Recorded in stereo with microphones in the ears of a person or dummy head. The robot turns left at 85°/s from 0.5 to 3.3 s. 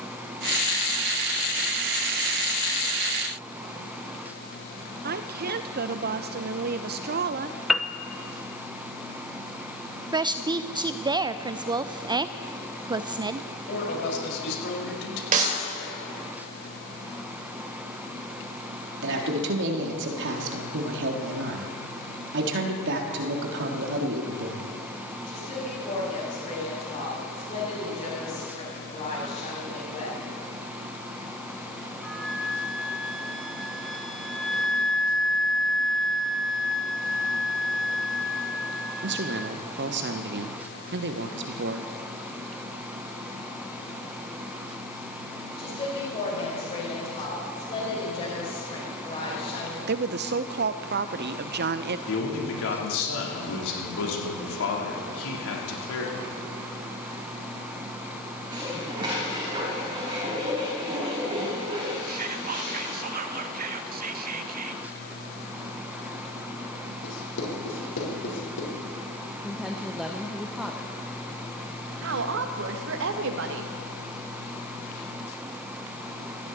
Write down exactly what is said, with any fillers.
I can't go to Boston and leave Estrella. Fresh beef cheap there, Prince Wolf, eh? Quoth Snid. And after the two maniacs had passed whom I held my arm, I turned back to look upon the others before me. City organs ready at top, splendid in Jonas' secret rise shining like wet. Mister Randall falls silent again, and they walk as before. They were the so-called property of John Edward, the only begotten son who was in the bosom of the Father, King hath declared him. Intend to let him be Potter. How awkward for everybody.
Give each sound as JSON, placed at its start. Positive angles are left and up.
{"t": 5.0, "sound": "a woman speaking", "side_deg": -50, "distance_m": 0.7}
{"t": 7.7, "sound": "a piano", "side_deg": 5, "distance_m": 0.5}
{"t": 10.1, "sound": "a woman speaking", "side_deg": -25, "distance_m": 0.5}
{"t": 13.7, "sound": "a man speaking", "side_deg": 70, "distance_m": 5.0}
{"t": 15.3, "sound": "a clap", "side_deg": -40, "distance_m": 3.0}
{"t": 19.0, "sound": "a man speaking", "side_deg": -65, "distance_m": 2.0}
{"t": 25.3, "sound": "a woman speaking", "side_deg": 35, "distance_m": 7.0}
{"t": 32.0, "sound": "a flute", "side_deg": 5, "distance_m": 0.6}
{"t": 39.0, "sound": "a man speaking", "side_deg": -55, "distance_m": 1.0}
{"t": 45.6, "sound": "a woman speaking", "side_deg": 25, "distance_m": 5.0}
{"t": 49.9, "sound": "a woman speaking", "side_deg": -50, "distance_m": 0.6}
{"t": 52.1, "sound": "a man speaking", "side_deg": 70, "distance_m": 3.5}
{"t": 58.5, "sound": "dishes clattering", "side_deg": -30, "distance_m": 6.0}
{"t": 62.1, "sound": "whispering", "side_deg": -50, "distance_m": 0.7}
{"t": 67.0, "sound": "writing", "side_deg": 70, "distance_m": 3.5}
{"t": 69.4, "sound": "a woman speaking", "side_deg": -5, "distance_m": 0.8}
{"t": 72.0, "sound": "a woman speaking", "side_deg": -70, "distance_m": 1.2}